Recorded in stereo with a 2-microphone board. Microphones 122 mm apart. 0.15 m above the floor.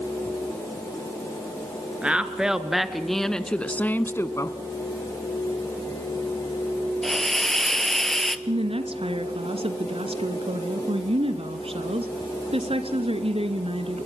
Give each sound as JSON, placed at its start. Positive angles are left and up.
{"t": 2.0, "sound": "a woman speaking", "side_deg": -10, "distance_m": 2.5}
{"t": 7.0, "sound": "a hiss", "side_deg": 5, "distance_m": 1.3}
{"t": 8.5, "sound": "a woman speaking", "side_deg": -50, "distance_m": 1.6}